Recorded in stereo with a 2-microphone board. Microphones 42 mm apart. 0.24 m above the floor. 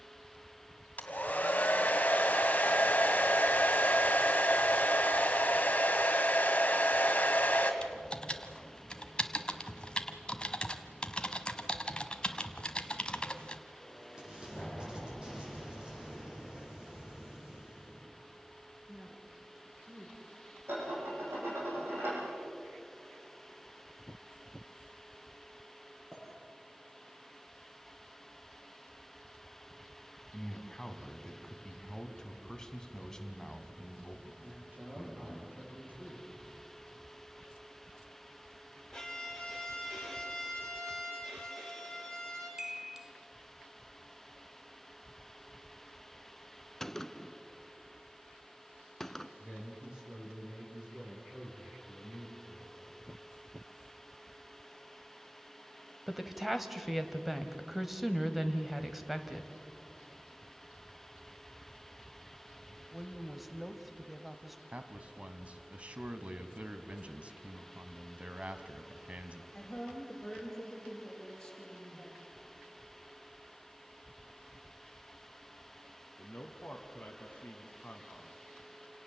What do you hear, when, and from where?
1.0 s a hair dryer: 40° left (ahead or behind), 1.9 m
7.8 s typing on a keyboard: 25° left (ahead or behind), 1.2 m
13.8 s an explosion: 20° right (ahead or behind), 6.5 m
18.9 s a woman speaking: 20° right (ahead or behind), 3 m
20.7 s dishes clattering: 65° right (ahead or behind), 9 m
26.1 s a clink: 10° right (ahead or behind), 7.5 m
30.3 s a man speaking: 15° left (ahead or behind), 2 m
34.4 s a woman speaking: 40° right (ahead or behind), 7 m
38.9 s a violin: 5° left (ahead or behind), 5.5 m
42.6 s a chime: 10° right (ahead or behind), 1.4 m
46.8 s a gunshot: 10° left (ahead or behind), 0.9 m
49.4 s a man speaking: 20° right (ahead or behind), 3.5 m
56.1 s a woman speaking: centre (ahead or behind), 1.1 m
62.9 s a woman speaking: centre (ahead or behind), 1.1 m
64.7 s a man speaking: 30° right (ahead or behind), 1.4 m
69.5 s a woman speaking: 10° left (ahead or behind), 5.5 m
76.2 s a man speaking: 35° left (ahead or behind), 1.5 m